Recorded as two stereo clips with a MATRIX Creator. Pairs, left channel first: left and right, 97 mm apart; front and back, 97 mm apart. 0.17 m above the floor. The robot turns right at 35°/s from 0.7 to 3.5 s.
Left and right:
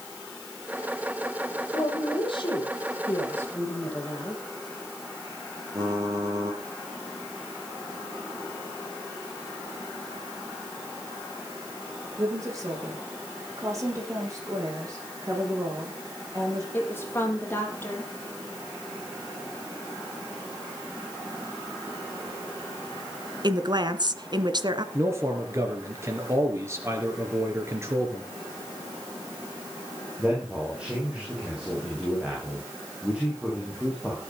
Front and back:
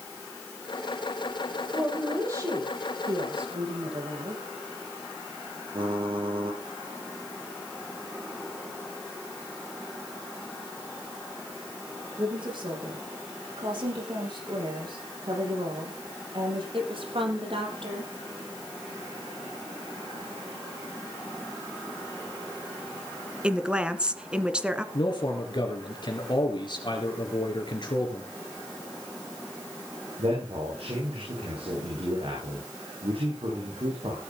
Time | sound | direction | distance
1.7 | a woman speaking | 100° left | 6 m
5.7 | typing on a keyboard | 145° right | 5.5 m
12.2 | a woman speaking | 150° right | 8 m
16.7 | a woman speaking | 155° left | 5.5 m
23.4 | a woman speaking | 105° right | 1.6 m
24.9 | a man speaking | 30° right | 3 m
30.2 | a man speaking | 170° right | 5.5 m